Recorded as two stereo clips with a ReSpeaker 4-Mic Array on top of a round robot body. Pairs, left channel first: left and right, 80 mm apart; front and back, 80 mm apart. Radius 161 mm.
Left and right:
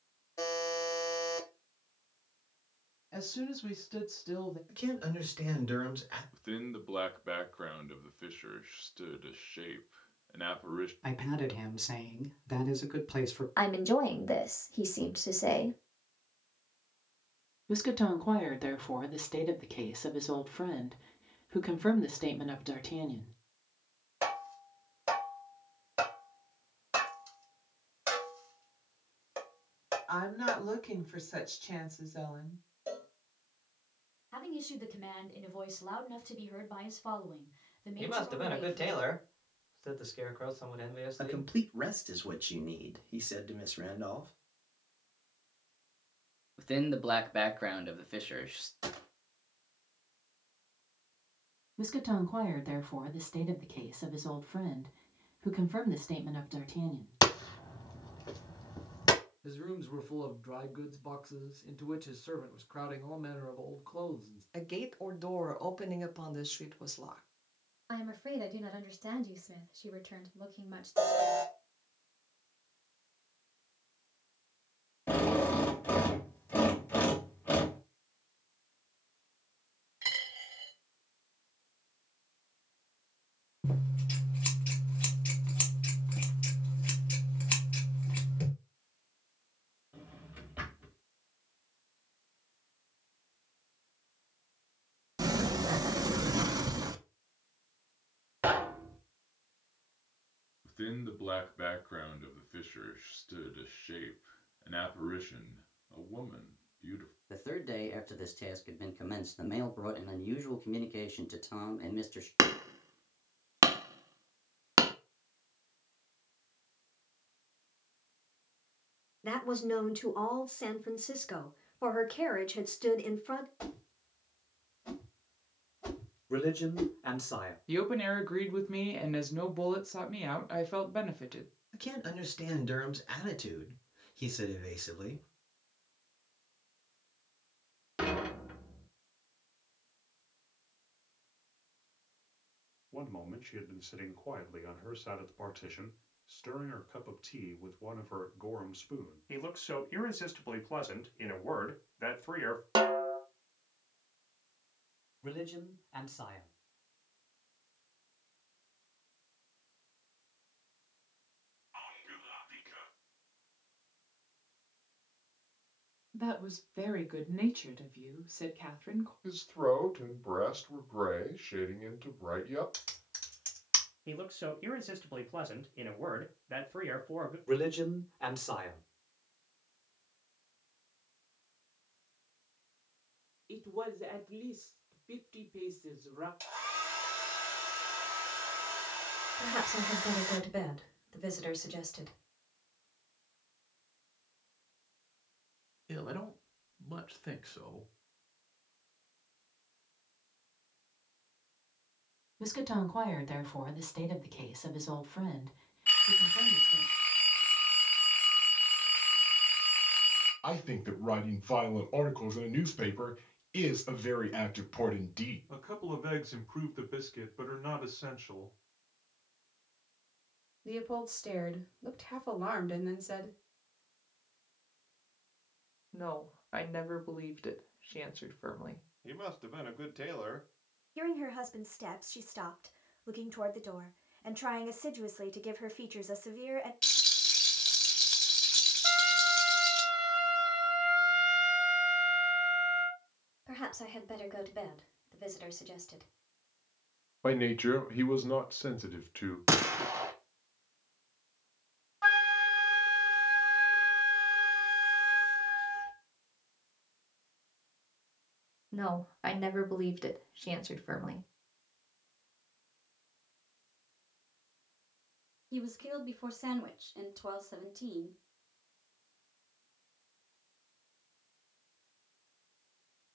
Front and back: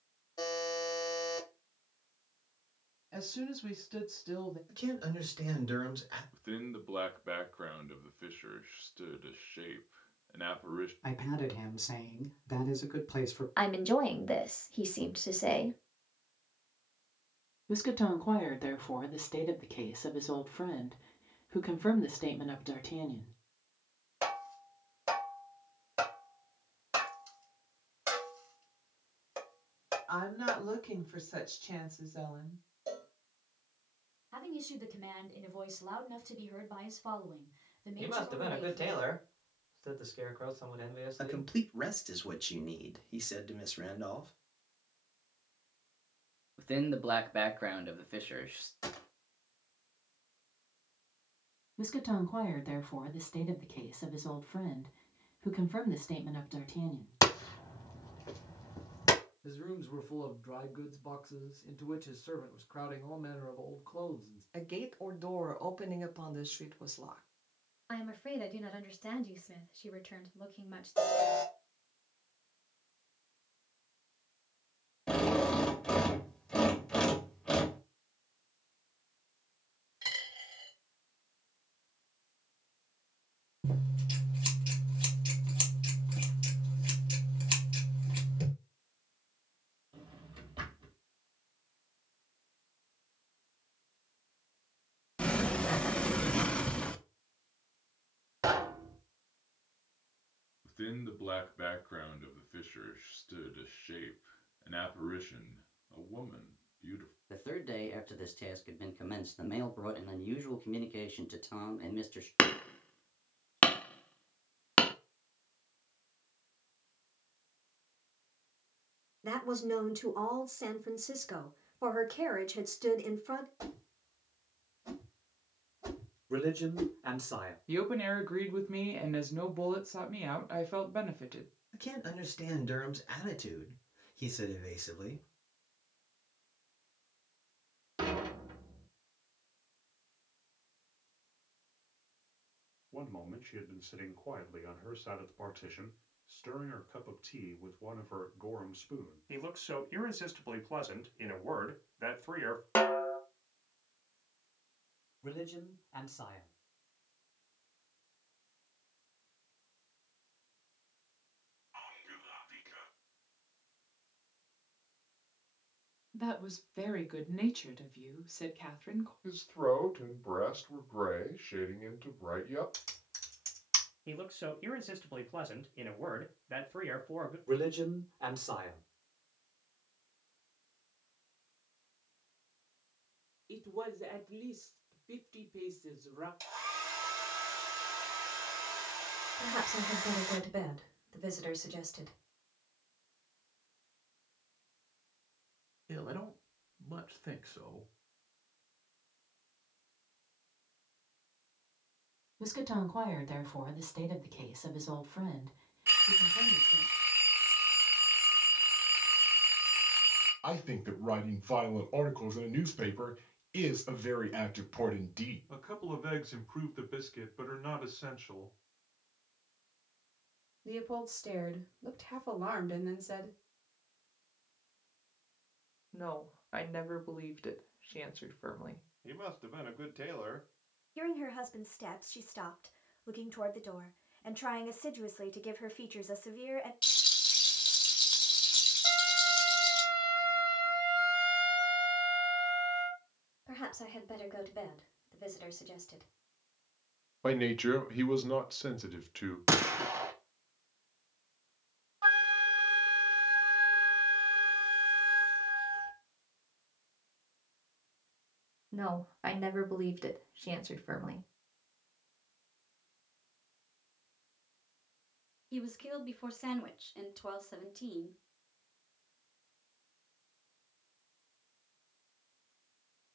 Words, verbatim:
As soon as we stood still, I can't understand Durham's. Within the black background of the fissure stood a shape, an apparition. I patted him, saying, "That is a good place for—" "I'm enjoying this," he seemed to say. Mousqueton inquired, therefore, the state of the case of his old friend, who confirmed the statement of D'Artagnan. "I'm not looking for such chances, Ellen." Having issued the command in a voice loud enough to be heard by his following, the maids. "He must have been a good tailor," said the Scarecrow somewhat enviously. "A complete rest is what you need," he said to Miss Randolph. Within the black background of the fissure. Mousqueton inquired, therefore, the state of the case of his old friend, who confirmed the statement of D'Artagnan. His rooms were full of dry goods boxes, into which his servant was crowding all manner of old clothes. A gate or door opening upon the street was locked. "I am afraid I do not understand you, Smith," she returned, looking much disturbed. Within the black background of the fissure stood a shape, an apparition, a woman, beautiful. The third day after this task had been commenced, the mail brought an unusual communication to Tom and Mister Sh- That was known to all San Francisco, for her carriage had stood in front. Religion and science. The open air agreed with me, and as no bullet sought me out, I felt benefited. "I can't understand Durham's attitude," he said evasively. One moment she had been sitting quietly on her side of the partition, stirring her cup of tea with one of her Gorham spoons. He looked so irresistibly pleasant, in a word, that three or... Religion and science. "That was very good-natured of you," said Catherine. "His throat and breast were gray, shading into bright yellow. He looked so irresistibly pleasant, in a word, that three or four of..." Religion and science. "It was at least fifty paces round." "Perhaps I had better go to bed," the visitor suggested. "Yeah, I don't much think so." Mousqueton inquired, therefore, the state of the case of his old friend, who confirmed the statement. "I think that writing violent articles in a newspaper is a very active part indeed." "A couple of eggs improve the biscuit, but are not essential." Leopold stared, looked half alarmed, and then said, "No, I never believed it," she answered firmly. "He must have been a good tailor." Hearing her husband's steps, she stopped, looking toward the door, and trying assiduously to give her features a severe and... "Perhaps I had better go to bed," the visitor suggested. By nature, he was not sensitive to... "No, I never believed it," she answered firmly. "He was killed before Sandwich in twelve seventeen.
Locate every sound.
0.4 s a buzzer: 35° left, 0.6 m
3.1 s a woman speaking: 135° left, 1.4 m
4.7 s a man speaking: 160° right, 1.6 m
6.3 s a man speaking: 155° right, 0.8 m
11.0 s a man speaking: 10° right, 1.1 m
13.6 s a woman speaking: 65° left, 0.9 m
17.7 s a woman speaking: 20° left, 0.8 m
24.2 s tapping: 140° right, 1.8 m
30.1 s a woman speaking: 175° right, 1.6 m
32.9 s a cowbell: 150° right, 1.2 m
34.3 s a woman speaking: 150° left, 1.8 m
38.0 s a man speaking: straight behind, 1.7 m
41.2 s a man speaking: 85° right, 1.1 m
46.6 s a man speaking: 160° right, 0.8 m
48.8 s a gunshot: 50° right, 0.7 m
51.8 s a woman speaking: 45° right, 1.5 m
57.2 s hammering: 45° left, 0.6 m
59.4 s a man speaking: 10° left, 1.5 m
64.5 s a woman speaking: 170° left, 1.1 m
67.9 s a woman speaking: 75° right, 1.1 m
71.0 s an alarm: 60° right, 1.9 m
75.1 s a drill: 70° left, 0.9 m
80.0 s a dropped coin: 145° right, 1.6 m
83.6 s scissors: 160° left, 0.6 m
89.9 s a drawer: 165° right, 1.4 m
95.2 s a sliding door: 75° right, 0.5 m
98.4 s knocking: 150° right, 0.6 m
100.7 s a man speaking: 35° left, 1.6 m
107.3 s a man speaking: 55° left, 1.0 m
112.4 s hammering: 70° right, 0.5 m
119.2 s a woman speaking: 155° left, 1.0 m
123.6 s a whoosh: 165° left, 1.7 m
126.3 s a man speaking: 140° left, 1.4 m
127.7 s a woman speaking: straight behind, 0.8 m
131.7 s a man speaking: 10° left, 1.5 m
138.0 s dishes clattering: 170° right, 1.3 m
142.9 s a man speaking: straight behind, 1.5 m
149.3 s a man speaking: 140° left, 1.2 m
152.8 s a snare drum: 70° right, 0.6 m
155.2 s a man speaking: 15° left, 1.2 m
161.7 s whispering: 145° right, 1.2 m
166.1 s a woman speaking: 85° right, 1.2 m
169.2 s a man speaking: 10° right, 1.3 m
172.7 s typing on a keyboard: 155° right, 2 m
174.1 s a man speaking: 135° right, 0.9 m
177.5 s a man speaking: 175° left, 1.3 m
183.5 s a woman speaking: 155° right, 1.5 m
186.4 s a hair dryer: 150° right, 2 m
189.4 s a woman speaking: 175° left, 1.8 m
195.9 s a man speaking: 175° left, 1.2 m
202.4 s a woman speaking: straight behind, 1.9 m
205.9 s a phone ringing: 140° left, 0.8 m
210.4 s a man speaking: 145° left, 1.2 m
215.5 s a man speaking: 115° right, 1.6 m
220.7 s a woman speaking: 165° right, 1.8 m
225.9 s a woman speaking: 45° left, 0.8 m
229.0 s a man speaking: 165° right, 1.1 m
231.0 s a woman speaking: 50° right, 0.9 m
236.8 s a rattle: 10° left, 0.7 m
238.8 s a trumpet: 175° right, 0.8 m
243.5 s a woman speaking: 25° left, 1.2 m
247.2 s a man speaking: 95° left, 0.8 m
249.5 s a gunshot: 135° right, 0.7 m
252.0 s a flute: straight behind, 0.6 m
258.7 s a woman speaking: 170° left, 1.0 m
265.5 s a woman speaking: 80° right, 1.2 m